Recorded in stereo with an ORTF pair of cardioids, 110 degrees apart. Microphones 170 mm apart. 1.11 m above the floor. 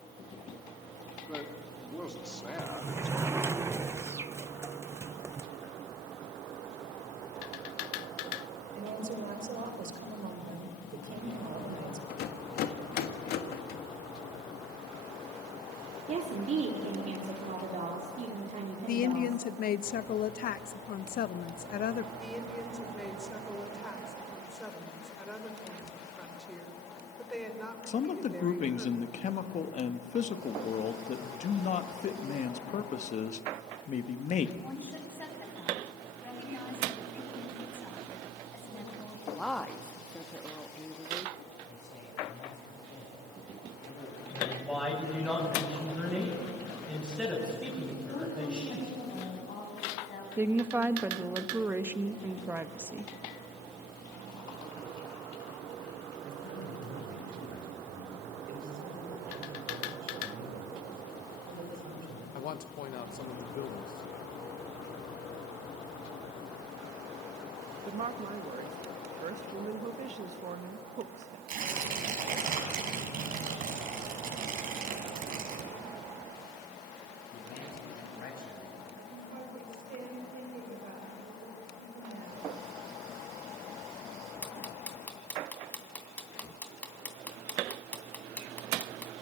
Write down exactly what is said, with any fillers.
But it wasn't sad. And then Sir Lancelot was come among them, the king and all the knights. Yes, indeed, Indians of Caulders, even tiny The Indians had made several attacks upon settlements at other The Indians had made several attacks upon settlements at other points of the frontier, but they had not Some of the groupings in the chemical and physical world that do not fit man's purposes may be made. One should accept the fact, recognizing the treatment itself as medical. Why? Says the Earl angrily. Why did you not mention her name? Instead of speaking of her as she. Dignified by deliberation and privacy. I want to point out some of the buildings. But mark my words, first remove officials for him, hooks him.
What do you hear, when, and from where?
1.3 s a man speaking: 5° left, 3 m
2.6 s a sliding door: 15° right, 0.6 m
8.8 s a woman speaking: 55° right, 3.5 m
12.1 s a rattle: 70° left, 1.5 m
16.1 s a woman speaking: 50° right, 3 m
18.9 s a woman speaking: 60° left, 0.9 m
22.2 s a woman speaking: straight ahead, 3.5 m
27.9 s a man speaking: 45° left, 1.3 m
34.6 s a woman speaking: 10° left, 7.5 m
39.3 s a woman speaking: 5° left, 1.4 m
41.7 s a man speaking: 50° left, 9 m
44.3 s a woman speaking: 5° left, 7 m
48.1 s a woman speaking: 60° left, 9 m
50.4 s a woman speaking: 10° right, 1.4 m
56.2 s a man speaking: 60° right, 6.5 m
62.4 s a man speaking: 60° left, 1.0 m
67.8 s a woman speaking: 45° right, 1.6 m
71.5 s tearing paper: 60° right, 4.5 m
77.3 s a man speaking: 60° left, 9.5 m
79.0 s a woman speaking: 65° right, 4 m
84.4 s ticking: 10° left, 2.5 m